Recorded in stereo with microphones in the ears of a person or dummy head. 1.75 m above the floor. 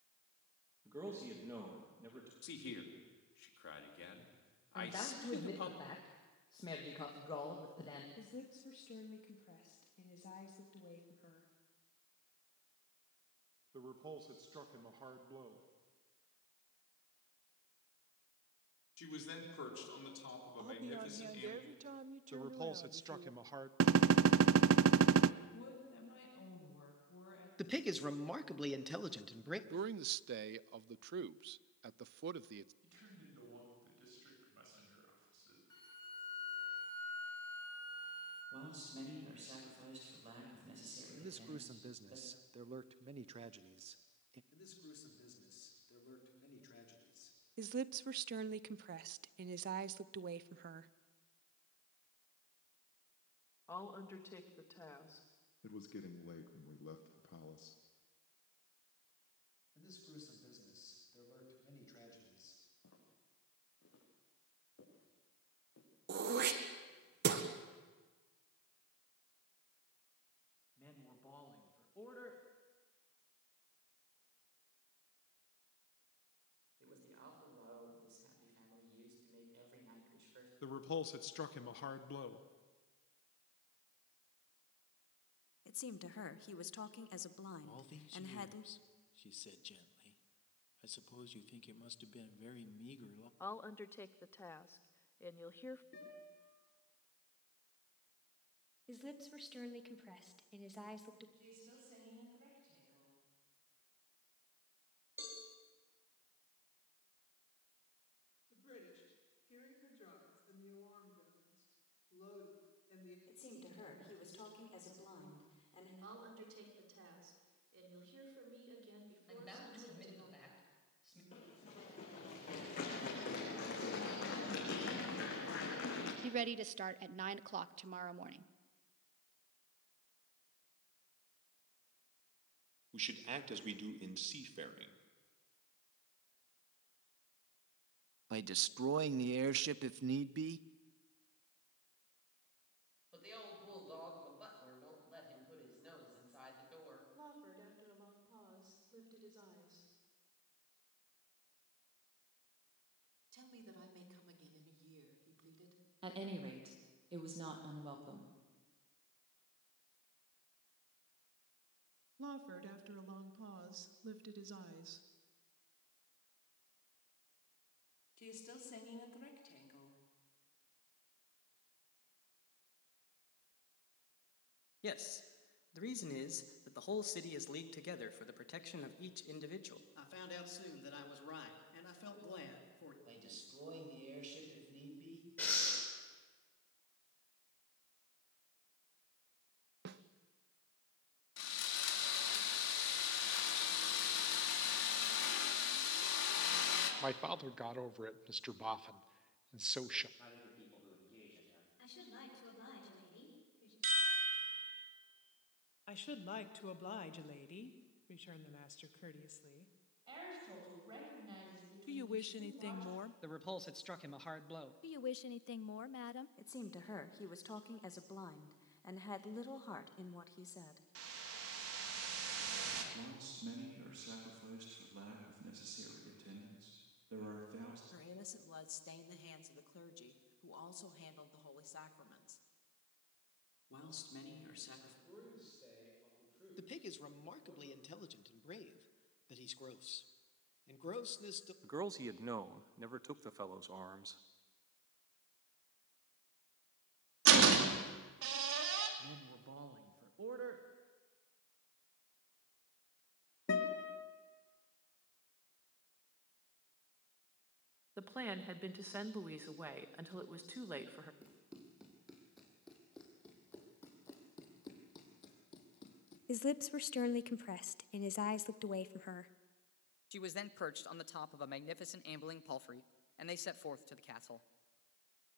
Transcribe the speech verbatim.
The girls he had known never took... See here, she cried again. I'm I bound to admit upon... the fact. Smerdikov growled with pedantry. His lips were sternly compressed, and his eyes looked away from her. The repulse had struck him a hard blow. She was then perched on the top of a I'll magnificent animal. Every time you turn the repulse had struck him a hard... The pig is remarkably intelligent and brave. During the stay of the troops at the foot of the... He turned into one of the district messenger offices. Whilst many are sacrificed for lack of necessary... In this gruesome business, there lurked many tragedies. In this gruesome business, there lurked many tragedies. His lips were sternly compressed, and his eyes looked away from her. I'll undertake the task. It was getting late when we left the palace. In this gruesome business, there lurked many tragedies. Men were bawling for order. It was the awful woe of this happy family used to make every night which first... The repulse had struck him a hard blow. It seemed to her he was talking as a blind. All these and years, had... she said gently. I suppose you think it must have been a very meager life. I'll undertake the task, and you'll hear... His lips were sternly compressed, and his eyes looked... She's still sitting at the rectangle. The British, hearing her jarts and the alarm guns, loaded, and the... It seemed to her he was talking as a blind. And I'll undertake the task, and you'll hear from me again before... I'm bound to admit the fact. Be ready to start at nine o'clock tomorrow morning. We should act as we do in seafaring. By destroying the airship if need be? Lifted his eyes. Tell me that I may come again in a year, he pleaded. At any rate, it was not unwelcome. Lawford, after a long pause, lifted his eyes. She is still singing at the rectangle. Yes. The reason is that the whole city is leagued together for the protection of each individual. I found out soon that I was right, and I felt glad for it. By destroying the airship if need be. My father got over it, Mister Boffin, and so shall I. I should like to oblige, lady. I should like to oblige a lady, returned the master courteously. Aristotle recognizes... Do you wish anything more? The repulse had struck him a hard blow. Do you wish anything more, madam? It seemed to her he was talking as a blind, and had little heart in what he said. Once many are sacrificed for lack of necessary attendance, there are thousands... Her innocent blood stained the hands of the clergy, who also handled the holy sacraments. Whilst many are sacrificed... The pig is remarkably intelligent and brave, but he's gross. And grossness... The girls he had known never took the fellow's arms. Men were bawling for order. The plan had been to send Louise away until it was too late for her. His lips were sternly compressed, and his eyes looked away from her. She was then perched on the top of a magnificent ambling palfrey, and they set forth to the castle.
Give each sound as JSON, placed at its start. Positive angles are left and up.
{"t": 0.8, "sound": "a man speaking", "side_deg": -20, "distance_m": 3.0}
{"t": 2.4, "sound": "a man speaking", "side_deg": 70, "distance_m": 3.0}
{"t": 4.8, "sound": "a man speaking", "side_deg": 30, "distance_m": 2.0}
{"t": 8.2, "sound": "a woman speaking", "side_deg": 50, "distance_m": 2.5}
{"t": 13.7, "sound": "a man speaking", "side_deg": -20, "distance_m": 1.5}
{"t": 19.0, "sound": "a man speaking", "side_deg": 80, "distance_m": 5.0}
{"t": 20.6, "sound": "a woman speaking", "side_deg": -35, "distance_m": 0.9}
{"t": 22.3, "sound": "a man speaking", "side_deg": -25, "distance_m": 0.9}
{"t": 23.8, "sound": "a gunshot", "side_deg": -85, "distance_m": 0.6}
{"t": 25.5, "sound": "a woman speaking", "side_deg": 80, "distance_m": 8.0}
{"t": 27.6, "sound": "a man speaking", "side_deg": -5, "distance_m": 1.1}
{"t": 29.7, "sound": "a man speaking", "side_deg": -65, "distance_m": 0.6}
{"t": 32.8, "sound": "a man speaking", "side_deg": -65, "distance_m": 8.0}
{"t": 35.7, "sound": "a flute", "side_deg": 30, "distance_m": 4.0}
{"t": 38.5, "sound": "a man speaking", "side_deg": -30, "distance_m": 8.0}
{"t": 41.2, "sound": "a man speaking", "side_deg": -30, "distance_m": 0.7}
{"t": 44.5, "sound": "a man speaking", "side_deg": 65, "distance_m": 4.5}
{"t": 47.6, "sound": "a woman speaking", "side_deg": -60, "distance_m": 0.7}
{"t": 53.7, "sound": "a woman speaking", "side_deg": 20, "distance_m": 2.0}
{"t": 55.6, "sound": "a man speaking", "side_deg": 70, "distance_m": 1.5}
{"t": 59.8, "sound": "a man speaking", "side_deg": 15, "distance_m": 8.0}
{"t": 62.8, "sound": "footsteps", "side_deg": 75, "distance_m": 7.0}
{"t": 66.1, "sound": "throat clearing", "side_deg": -50, "distance_m": 1.7}
{"t": 70.8, "sound": "a man speaking", "side_deg": 15, "distance_m": 3.0}
{"t": 76.8, "sound": "a man speaking", "side_deg": -55, "distance_m": 6.0}
{"t": 80.6, "sound": "a man speaking", "side_deg": 65, "distance_m": 1.1}
{"t": 85.7, "sound": "a woman speaking", "side_deg": 75, "distance_m": 1.3}
{"t": 87.6, "sound": "a man speaking", "side_deg": 35, "distance_m": 1.4}
{"t": 93.4, "sound": "a woman speaking", "side_deg": 15, "distance_m": 0.8}
{"t": 95.9, "sound": "a guitar", "side_deg": 55, "distance_m": 9.0}
{"t": 98.9, "sound": "a woman speaking", "side_deg": -5, "distance_m": 2.5}
{"t": 101.4, "sound": "a woman speaking", "side_deg": -40, "distance_m": 9.5}
{"t": 105.2, "sound": "a cowbell", "side_deg": -5, "distance_m": 3.5}
{"t": 108.5, "sound": "a woman speaking", "side_deg": 45, "distance_m": 4.5}
{"t": 113.3, "sound": "a woman speaking", "side_deg": 40, "distance_m": 6.0}
{"t": 116.0, "sound": "a woman speaking", "side_deg": -85, "distance_m": 6.0}
{"t": 119.3, "sound": "a man speaking", "side_deg": -5, "distance_m": 8.5}
{"t": 121.3, "sound": "running footsteps", "side_deg": 35, "distance_m": 7.0}
{"t": 126.2, "sound": "a woman speaking", "side_deg": -50, "distance_m": 0.8}
{"t": 132.9, "sound": "a man speaking", "side_deg": -45, "distance_m": 1.8}
{"t": 138.3, "sound": "a man speaking", "side_deg": -65, "distance_m": 0.6}
{"t": 143.1, "sound": "a woman speaking", "side_deg": -10, "distance_m": 10.0}
{"t": 147.2, "sound": "a woman speaking", "side_deg": -15, "distance_m": 5.5}
{"t": 153.3, "sound": "a woman speaking", "side_deg": -80, "distance_m": 4.0}
{"t": 156.0, "sound": "a woman speaking", "side_deg": -25, "distance_m": 2.5}
{"t": 162.2, "sound": "a woman speaking", "side_deg": -70, "distance_m": 2.0}
{"t": 168.2, "sound": "a woman speaking", "side_deg": 55, "distance_m": 3.5}
{"t": 174.8, "sound": "a man speaking", "side_deg": 50, "distance_m": 1.4}
{"t": 179.9, "sound": "a man speaking", "side_deg": 75, "distance_m": 3.0}
{"t": 183.1, "sound": "a man speaking", "side_deg": -50, "distance_m": 7.5}
{"t": 185.4, "sound": "breathing", "side_deg": 5, "distance_m": 7.5}
{"t": 189.8, "sound": "a snare drum", "side_deg": -55, "distance_m": 0.8}
{"t": 191.4, "sound": "sawing", "side_deg": 75, "distance_m": 4.0}
{"t": 197.0, "sound": "a man speaking", "side_deg": -10, "distance_m": 0.9}
{"t": 200.2, "sound": "a man speaking", "side_deg": 15, "distance_m": 4.5}
{"t": 201.8, "sound": "a woman speaking", "side_deg": 75, "distance_m": 6.0}
{"t": 203.8, "sound": "a chime", "side_deg": -50, "distance_m": 7.0}
{"t": 205.9, "sound": "a woman speaking", "side_deg": 45, "distance_m": 1.3}
{"t": 210.1, "sound": "a woman speaking", "side_deg": -30, "distance_m": 8.0}
{"t": 211.9, "sound": "a woman speaking", "side_deg": 65, "distance_m": 0.6}
{"t": 213.2, "sound": "a man speaking", "side_deg": 0, "distance_m": 1.0}
{"t": 214.8, "sound": "a woman speaking", "side_deg": 70, "distance_m": 0.6}
{"t": 216.4, "sound": "a woman speaking", "side_deg": 20, "distance_m": 1.6}
{"t": 220.9, "sound": "a whoosh", "side_deg": -85, "distance_m": 3.5}
{"t": 222.9, "sound": "a man speaking", "side_deg": -75, "distance_m": 3.5}
{"t": 227.9, "sound": "a woman speaking", "side_deg": 80, "distance_m": 2.0}
{"t": 233.7, "sound": "a man speaking", "side_deg": 75, "distance_m": 4.5}
{"t": 235.1, "sound": "a man speaking", "side_deg": -5, "distance_m": 7.0}
{"t": 236.6, "sound": "a man speaking", "side_deg": 35, "distance_m": 1.4}
{"t": 241.6, "sound": "a man speaking", "side_deg": -15, "distance_m": 0.6}
{"t": 247.2, "sound": "a door slam", "side_deg": -70, "distance_m": 2.5}
{"t": 249.0, "sound": "a man speaking", "side_deg": -85, "distance_m": 1.5}
{"t": 253.5, "sound": "a guitar", "side_deg": 85, "distance_m": 2.5}
{"t": 258.0, "sound": "a woman speaking", "side_deg": -5, "distance_m": 1.5}
{"t": 261.2, "sound": "running footsteps", "side_deg": -15, "distance_m": 4.5}
{"t": 266.3, "sound": "a woman speaking", "side_deg": 50, "distance_m": 0.7}
{"t": 270.1, "sound": "a man speaking", "side_deg": 60, "distance_m": 0.7}